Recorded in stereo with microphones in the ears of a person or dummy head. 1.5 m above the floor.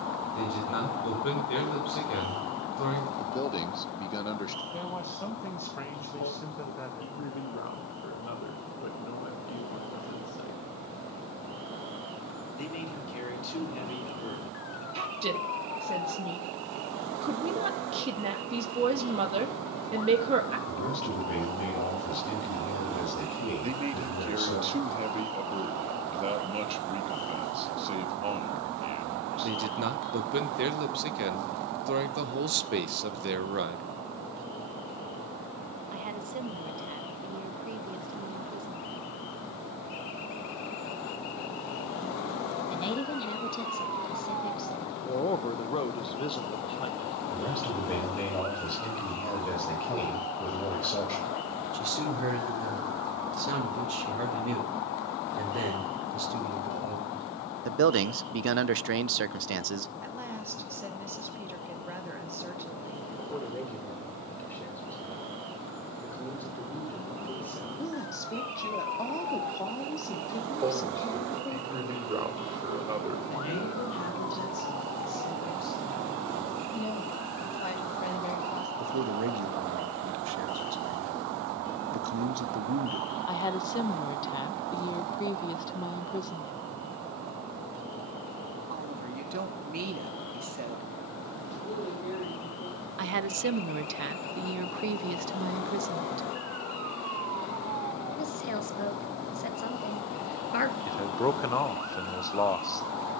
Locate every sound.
0.3 s a man speaking: 75° left (ahead or behind), 7 m
3.2 s a man speaking: 20° left (ahead or behind), 0.9 m
4.7 s a man speaking: 20° left (ahead or behind), 2.5 m
6.2 s a man speaking: 85° left, 1.7 m
12.6 s a man speaking: 40° left (ahead or behind), 5 m
14.9 s a woman speaking: 35° right (ahead or behind), 3 m
20.7 s a man speaking: 70° left (ahead or behind), 8.5 m
23.6 s a man speaking: 35° right (ahead or behind), 2.5 m
29.4 s a man speaking: 60° right (ahead or behind), 1.5 m
35.9 s a woman speaking: 40° right (ahead or behind), 1.5 m
42.7 s a woman speaking: 25° left (ahead or behind), 2.0 m
45.0 s a man speaking: 35° left (ahead or behind), 1.3 m
47.3 s a man speaking: 20° left (ahead or behind), 7.5 m
51.7 s a man speaking: 45° right (ahead or behind), 5 m
57.6 s a man speaking: 75° right (ahead or behind), 0.7 m
60.0 s a woman speaking: 15° right (ahead or behind), 3 m
63.2 s a man speaking: 15° left (ahead or behind), 4.5 m
67.8 s a woman speaking: 15° left (ahead or behind), 2.5 m
70.6 s a man speaking: 15° right (ahead or behind), 5.5 m
73.3 s a woman speaking: 85° left, 6 m
76.7 s a woman speaking: 35° left (ahead or behind), 7 m
78.8 s a man speaking: 80° right, 1.6 m
83.3 s a woman speaking: 20° left (ahead or behind), 0.9 m
88.7 s a woman speaking: 45° right (ahead or behind), 2.5 m
91.4 s a woman speaking: 35° left (ahead or behind), 7 m
93.0 s a woman speaking: 65° right (ahead or behind), 1.2 m
98.2 s a woman speaking: 45° left (ahead or behind), 1.6 m
100.9 s a man speaking: 20° left (ahead or behind), 0.7 m